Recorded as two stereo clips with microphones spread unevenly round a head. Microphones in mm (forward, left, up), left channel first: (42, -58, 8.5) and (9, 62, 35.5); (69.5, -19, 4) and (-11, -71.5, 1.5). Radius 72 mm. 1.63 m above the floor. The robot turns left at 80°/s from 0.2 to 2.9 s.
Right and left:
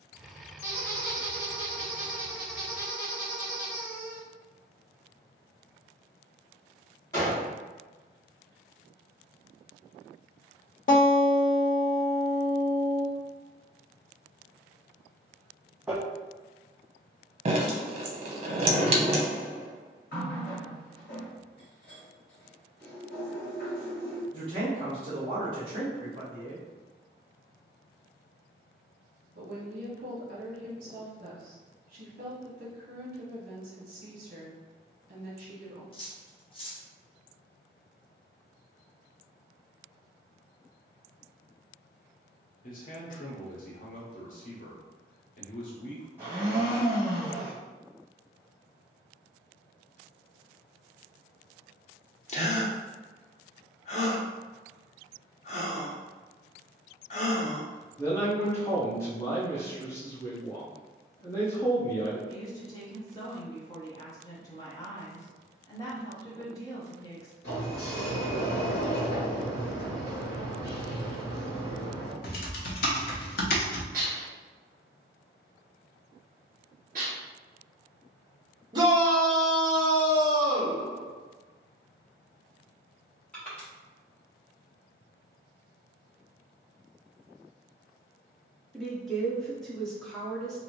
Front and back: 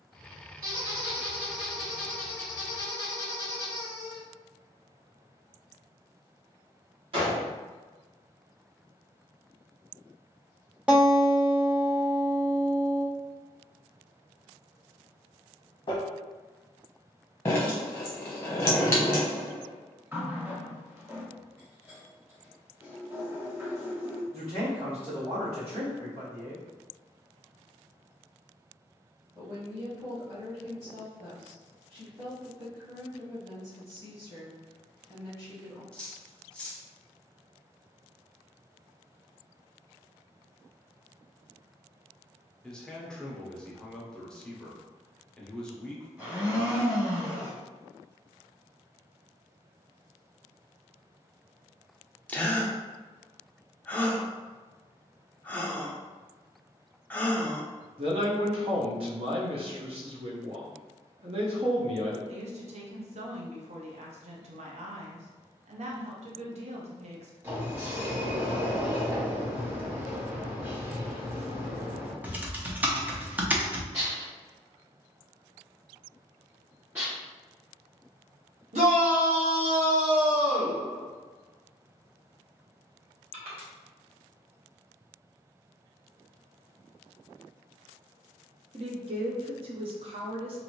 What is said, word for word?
Duquesne comes to the water to drink, replied the ape. But when Leopold uttered himself thus, she felt that the current of events had seized her, and that she could only... His hand trembled as he hung up the receiver, and he was weak. Then I went home to my mistress's wigwam, and they told me I... I used to take in sewing before the accident to my eyes, and that helped a good deal to pay expenses. He gave to his cowardice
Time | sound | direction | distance
0.6 | a squeak | 165° right | 1.5 m
7.1 | a gunshot | 150° right | 1.6 m
10.9 | a guitar | 70° right | 1.4 m
15.9 | crumpling | 40° left | 0.8 m
17.4 | dripping | 100° left | 0.7 m
20.1 | a running tap | 80° right | 1.5 m
24.3 | a man speaking | 165° left | 1.3 m
29.4 | a woman speaking | 145° left | 1.3 m
35.9 | cutlery clinking | 35° right | 0.8 m
42.6 | a man speaking | 50° right | 0.9 m
46.2 | a blender | 145° left | 1.4 m
52.3 | a gasp | 40° right | 0.8 m
58.0 | a man speaking | 155° right | 0.8 m
62.3 | a woman speaking | 145° right | 0.8 m
67.4 | a sliding door | 80° right | 1.9 m
72.2 | typing on a keyboard | 70° right | 0.8 m
73.9 | dishes clattering | 135° left | 1.5 m
78.7 | a shout | 170° left | 1.2 m
83.3 | crushing | 165° right | 1.3 m
88.7 | a woman speaking | 170° right | 0.7 m